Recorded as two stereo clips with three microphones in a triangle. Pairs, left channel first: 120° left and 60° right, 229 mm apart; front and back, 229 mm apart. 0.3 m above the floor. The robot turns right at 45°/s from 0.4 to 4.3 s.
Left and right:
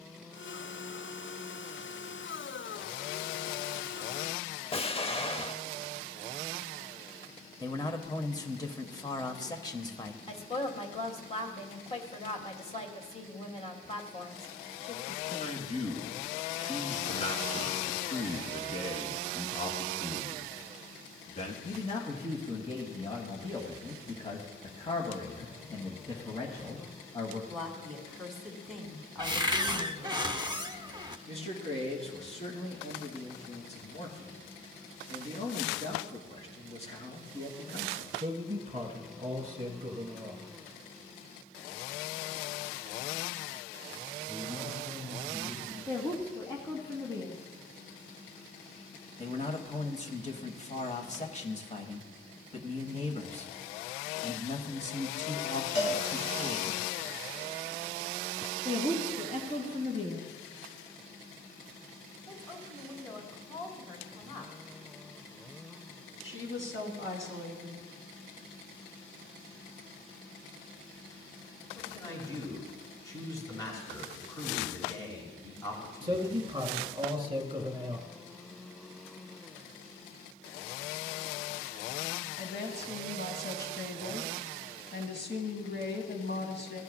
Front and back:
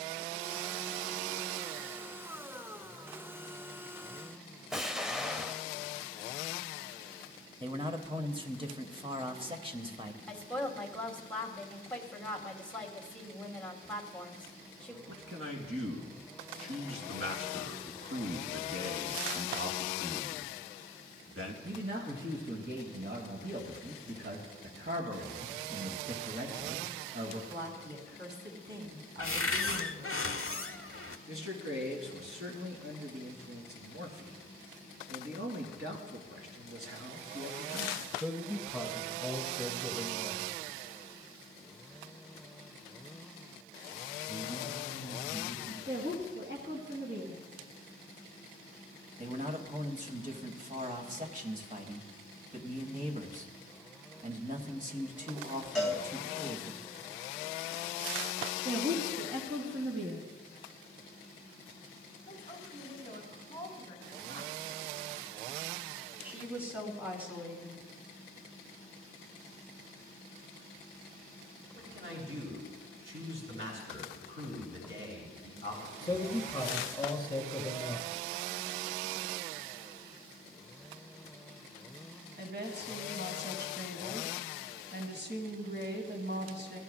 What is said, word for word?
They were not opponents from different far-off sections fighting. I spoiled my gloves flapping and quite forgot my dislike of seeing women on platforms. What can I do? Choose the master to prove the day and opportunity. Then he did not refuse to engage in the automobile business because the carburetor and the differential are what the accursed thing are the Mister Graves was certainly under the influence of morphine, and the only doubtful question was how he had been. Could it be causing all sorts of illness? Their whoops were echoed from the rear. They were not opponents from different far-off sections fighting, but near neighbors, and nothing seemed too awful or too cold. Their whoops were echoed from the rear. Let's open the window and call to her to relax. She was self-isolated. What can I do? Choose the master, prove the day. So did he pass all said governor. Advancing not such strangers, and assuming grave and modest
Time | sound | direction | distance
4.7 | an explosion | 95° left | 0.6 m
7.6 | a man speaking | 165° left | 0.9 m
10.3 | a woman speaking | 80° left | 1.5 m
15.1 | a man speaking | 175° left | 3 m
21.6 | a man speaking | 175° left | 1.7 m
27.5 | a woman speaking | 150° right | 2.5 m
29.2 | a cupboard door | 10° left | 0.6 m
31.3 | a man speaking | straight behind | 3 m
38.1 | a man speaking | 95° right | 1.6 m
44.3 | a man speaking | 70° left | 6.5 m
45.9 | a woman speaking | 175° right | 1.9 m
49.2 | a man speaking | 155° left | 1.4 m
55.8 | a cowbell | 90° left | 4 m
58.6 | a woman speaking | straight behind | 3 m
62.3 | a woman speaking | 60° left | 2.5 m
66.2 | a woman speaking | 100° left | 3.5 m
71.8 | a man speaking | 170° right | 3.5 m
76.0 | a man speaking | 35° right | 1.5 m
82.4 | a woman speaking | 150° left | 2 m